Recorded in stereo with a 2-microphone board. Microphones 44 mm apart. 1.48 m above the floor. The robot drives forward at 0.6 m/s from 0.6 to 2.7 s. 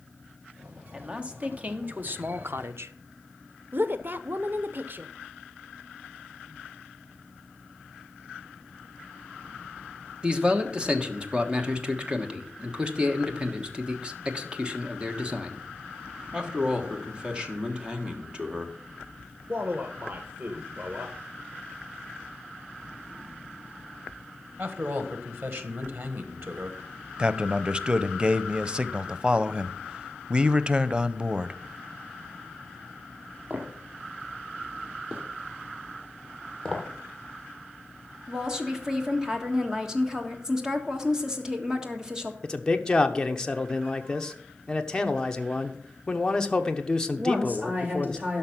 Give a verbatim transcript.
At last they came to a small cottage. Look at that woman in the picture. These violent dissensions brought matters to extremity and pushed the Independents to the ex execution of their design. After all, her confession meant hanging to her. Swallow up my food, Boa. After all, her confession meant hanging to her. Captain understood and gave me a signal to follow him. We returned on board. Walls should be free from pattern and light and color, since dark walls necessitate much artificial. It's a big job getting settled in like this, and a tantalizing one, when one is hoping to do some depot work before the...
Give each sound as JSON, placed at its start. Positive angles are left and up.
{"t": 0.9, "sound": "a man speaking", "side_deg": -25, "distance_m": 1.4}
{"t": 3.7, "sound": "a woman speaking", "side_deg": -50, "distance_m": 0.6}
{"t": 10.2, "sound": "a man speaking", "side_deg": -20, "distance_m": 1.3}
{"t": 16.3, "sound": "a man speaking", "side_deg": -20, "distance_m": 1.6}
{"t": 19.5, "sound": "a man speaking", "side_deg": -55, "distance_m": 1.1}
{"t": 24.6, "sound": "a man speaking", "side_deg": -55, "distance_m": 1.5}
{"t": 27.2, "sound": "a man speaking", "side_deg": -25, "distance_m": 0.6}
{"t": 33.5, "sound": "footsteps", "side_deg": -40, "distance_m": 2.5}
{"t": 38.3, "sound": "a woman speaking", "side_deg": -15, "distance_m": 1.6}
{"t": 42.4, "sound": "a man speaking", "side_deg": 15, "distance_m": 1.0}
{"t": 47.2, "sound": "a woman speaking", "side_deg": -40, "distance_m": 3.0}